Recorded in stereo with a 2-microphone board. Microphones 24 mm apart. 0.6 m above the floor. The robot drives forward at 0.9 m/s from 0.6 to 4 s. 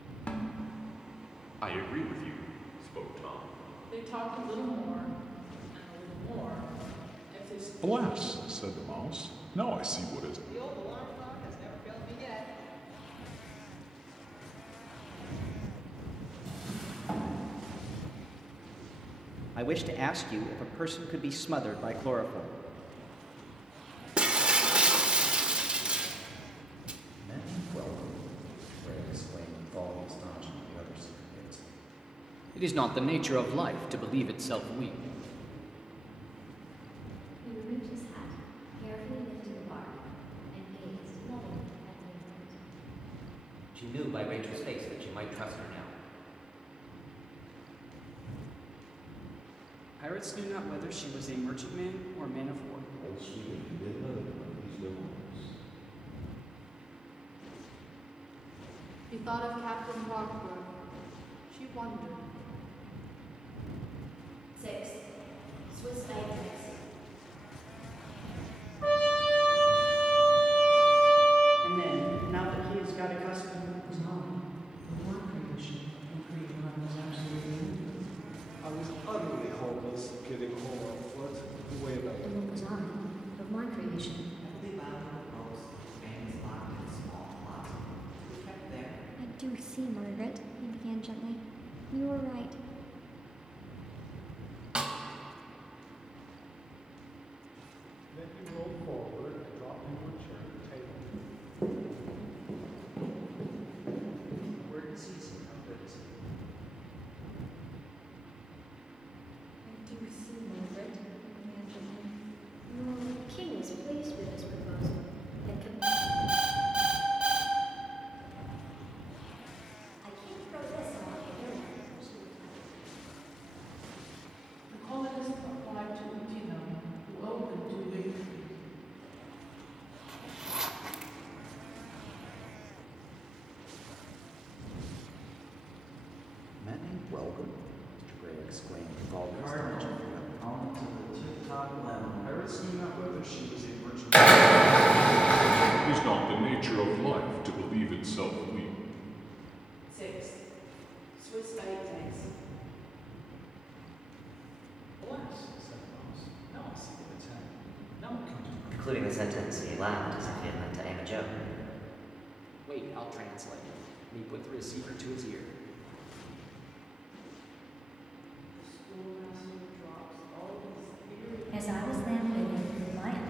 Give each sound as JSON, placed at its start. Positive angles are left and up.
{"t": 0.3, "sound": "a snare drum", "side_deg": 70, "distance_m": 0.9}
{"t": 1.6, "sound": "a man speaking", "side_deg": 40, "distance_m": 0.9}
{"t": 3.9, "sound": "a woman speaking", "side_deg": -35, "distance_m": 2.5}
{"t": 7.8, "sound": "a man speaking", "side_deg": -35, "distance_m": 0.7}
{"t": 10.5, "sound": "a woman speaking", "side_deg": 35, "distance_m": 2.0}
{"t": 16.4, "sound": "a drawer", "side_deg": 10, "distance_m": 2.0}
{"t": 19.6, "sound": "a man speaking", "side_deg": 5, "distance_m": 0.5}
{"t": 24.2, "sound": "breaking glass", "side_deg": -45, "distance_m": 0.5}
{"t": 27.2, "sound": "a man speaking", "side_deg": -40, "distance_m": 2.0}
{"t": 32.5, "sound": "a man speaking", "side_deg": 5, "distance_m": 0.7}
{"t": 37.4, "sound": "a woman speaking", "side_deg": 30, "distance_m": 2.0}
{"t": 43.8, "sound": "a man speaking", "side_deg": -65, "distance_m": 1.5}
{"t": 50.0, "sound": "a man speaking", "side_deg": -15, "distance_m": 1.0}
{"t": 53.0, "sound": "a man speaking", "side_deg": 60, "distance_m": 1.4}
{"t": 59.1, "sound": "a woman speaking", "side_deg": -40, "distance_m": 1.3}
{"t": 64.6, "sound": "a woman speaking", "side_deg": -50, "distance_m": 2.5}
{"t": 68.8, "sound": "a trumpet", "side_deg": 80, "distance_m": 5.0}
{"t": 71.6, "sound": "a man speaking", "side_deg": -40, "distance_m": 1.6}
{"t": 73.5, "sound": "a woman speaking", "side_deg": 5, "distance_m": 3.0}
{"t": 78.6, "sound": "a man speaking", "side_deg": 25, "distance_m": 1.5}
{"t": 82.2, "sound": "a woman speaking", "side_deg": 20, "distance_m": 1.9}
{"t": 84.4, "sound": "a man speaking", "side_deg": 0, "distance_m": 4.0}
{"t": 89.2, "sound": "a woman speaking", "side_deg": -30, "distance_m": 0.6}
{"t": 94.8, "sound": "a snare drum", "side_deg": -45, "distance_m": 0.9}
{"t": 98.1, "sound": "a man speaking", "side_deg": 75, "distance_m": 2.0}
{"t": 101.1, "sound": "running footsteps", "side_deg": -10, "distance_m": 2.0}
{"t": 104.6, "sound": "a man speaking", "side_deg": 5, "distance_m": 2.0}
{"t": 109.6, "sound": "a woman speaking", "side_deg": -40, "distance_m": 2.5}
{"t": 113.2, "sound": "a woman speaking", "side_deg": -15, "distance_m": 1.7}
{"t": 115.8, "sound": "an alarm clock", "side_deg": -50, "distance_m": 0.7}
{"t": 120.0, "sound": "a woman speaking", "side_deg": -5, "distance_m": 3.0}
{"t": 124.7, "sound": "a woman speaking", "side_deg": 80, "distance_m": 3.5}
{"t": 130.1, "sound": "a zipper", "side_deg": -20, "distance_m": 0.7}
{"t": 136.6, "sound": "a man speaking", "side_deg": -50, "distance_m": 1.0}
{"t": 139.2, "sound": "a man speaking", "side_deg": 45, "distance_m": 4.5}
{"t": 142.2, "sound": "a man speaking", "side_deg": 35, "distance_m": 2.0}
{"t": 144.1, "sound": "a drill", "side_deg": 85, "distance_m": 1.9}
{"t": 145.8, "sound": "a man speaking", "side_deg": 15, "distance_m": 1.3}
{"t": 149.9, "sound": "a woman speaking", "side_deg": 60, "distance_m": 2.5}
{"t": 155.0, "sound": "a man speaking", "side_deg": 65, "distance_m": 2.5}
{"t": 158.7, "sound": "a man speaking", "side_deg": -30, "distance_m": 2.0}
{"t": 162.7, "sound": "a man speaking", "side_deg": -10, "distance_m": 1.1}
{"t": 168.6, "sound": "a woman speaking", "side_deg": 35, "distance_m": 3.0}
{"t": 171.5, "sound": "a woman speaking", "side_deg": 15, "distance_m": 3.5}